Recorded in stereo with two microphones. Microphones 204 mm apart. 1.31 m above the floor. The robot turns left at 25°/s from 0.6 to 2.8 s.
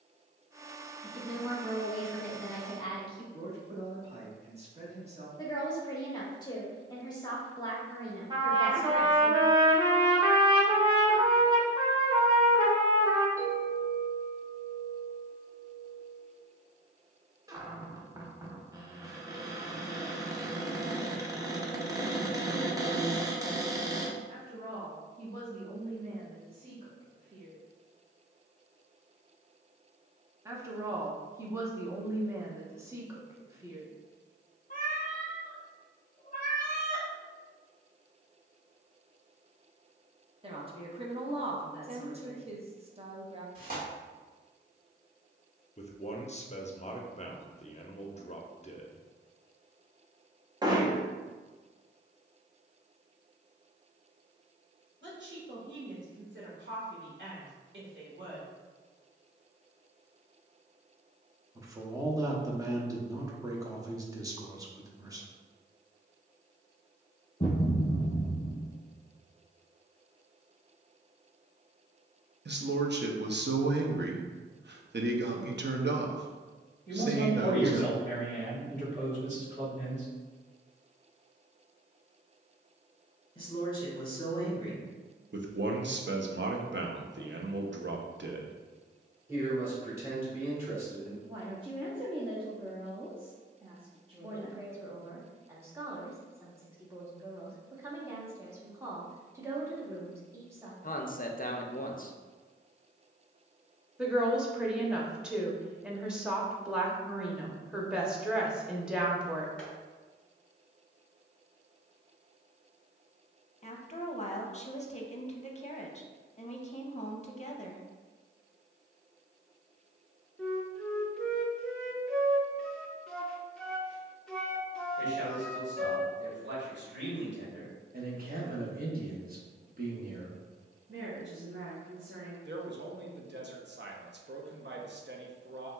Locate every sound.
1.0 s a woman speaking: 160° right, 1.6 m; by 3.2 s 160° left, 1.6 m
3.3 s a man speaking: 30° right (ahead or behind), 1.5 m
5.4 s a woman speaking: 20° left (ahead or behind), 0.9 m
8.3 s a trumpet: 25° right (ahead or behind), 0.8 m
13.4 s a clink: 15° right (ahead or behind), 1.7 m
17.5 s a cupboard door: 15° right (ahead or behind), 0.7 m
24.3 s a woman speaking: 50° right (ahead or behind), 1.9 m
30.4 s a woman speaking: 15° right (ahead or behind), 0.9 m
34.7 s a cat meowing: 40° left (ahead or behind), 0.9 m
40.4 s a woman speaking: 30° right (ahead or behind), 0.9 m
41.8 s a woman speaking: 30° right (ahead or behind), 0.8 m
43.5 s tearing paper: 45° right (ahead or behind), 1.6 m
45.8 s a man speaking: 35° left (ahead or behind), 0.6 m
50.6 s hammering: 20° right (ahead or behind), 0.8 m
55.0 s a woman speaking: 60° right (ahead or behind), 1.7 m
61.5 s a man speaking: 15° right (ahead or behind), 0.8 m
67.4 s a thud: 25° left (ahead or behind), 1.7 m
72.5 s a man speaking: 60° right (ahead or behind), 0.6 m
76.9 s a man speaking: 35° right (ahead or behind), 2.0 m
83.3 s a man speaking: 25° left (ahead or behind), 1.5 m
85.3 s a man speaking: 60° right (ahead or behind), 0.6 m
89.3 s a man speaking: 15° right (ahead or behind), 1.5 m
91.2 s a woman speaking: 25° right (ahead or behind), 0.7 m
94.2 s a woman speaking: 15° right (ahead or behind), 1.1 m
100.8 s a man speaking: 45° left (ahead or behind), 0.5 m
104.0 s a woman speaking: 5° right (ahead or behind), 0.8 m
109.6 s tapping: 5° left (ahead or behind), 1.6 m
113.6 s a woman speaking: 35° left (ahead or behind), 0.6 m
120.4 s a flute: 5° left (ahead or behind), 0.6 m
125.0 s a man speaking: 60° right (ahead or behind), 1.9 m
127.9 s a man speaking: 50° right (ahead or behind), 1.2 m
130.9 s a woman speaking: 65° right (ahead or behind), 0.9 m
132.4 s a man speaking: 60° right (ahead or behind), 0.7 m